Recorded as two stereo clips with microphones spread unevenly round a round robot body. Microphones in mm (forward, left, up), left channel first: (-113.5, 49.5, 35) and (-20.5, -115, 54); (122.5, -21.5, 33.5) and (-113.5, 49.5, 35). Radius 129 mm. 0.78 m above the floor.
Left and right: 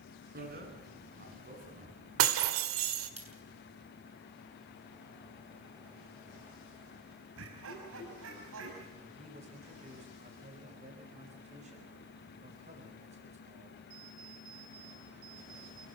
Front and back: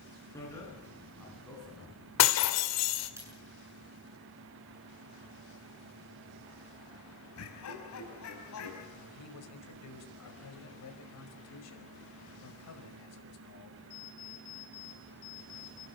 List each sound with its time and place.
0.3 s a bicycle bell: 95° right, 7 m; by 3.2 s 115° right, 7 m
2.2 s breaking glass: 45° right, 1.7 m
7.4 s laughter: 50° right, 4.5 m
9.0 s a man speaking: straight ahead, 5.5 m
13.9 s an alarm clock: 35° right, 4.5 m